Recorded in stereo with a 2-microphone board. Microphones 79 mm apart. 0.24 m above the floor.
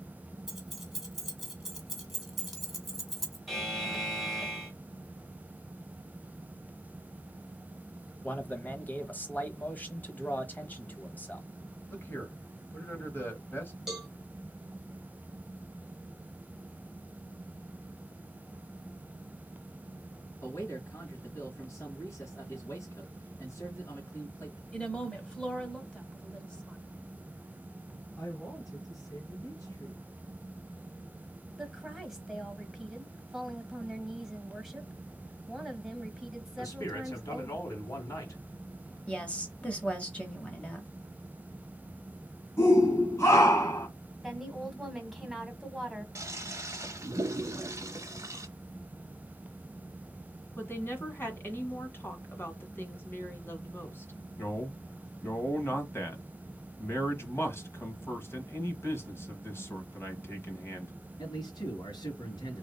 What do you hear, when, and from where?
0.5 s keys jangling: 5° right (ahead or behind), 1.7 m
3.5 s a buzzer: centre (ahead or behind), 1.5 m
8.2 s a man speaking: 20° left (ahead or behind), 1.0 m
11.9 s a man speaking: 25° left (ahead or behind), 1.4 m
13.9 s a cowbell: 5° right (ahead or behind), 1.3 m
20.4 s a man speaking: 40° left (ahead or behind), 1.7 m
24.7 s a woman speaking: 15° left (ahead or behind), 1.4 m
28.2 s a man speaking: 40° left (ahead or behind), 1.6 m
31.6 s a woman speaking: centre (ahead or behind), 1.2 m
36.6 s a man speaking: 45° left (ahead or behind), 2 m
39.1 s a woman speaking: 15° left (ahead or behind), 1.0 m
42.6 s a shout: 40° left (ahead or behind), 2.5 m
44.2 s a woman speaking: 5° right (ahead or behind), 1.3 m
46.1 s a toilet flushing: 40° right (ahead or behind), 1.0 m
50.6 s a woman speaking: 30° left (ahead or behind), 1.6 m
54.4 s a man speaking: 30° left (ahead or behind), 1.3 m
61.2 s a man speaking: 60° left (ahead or behind), 2 m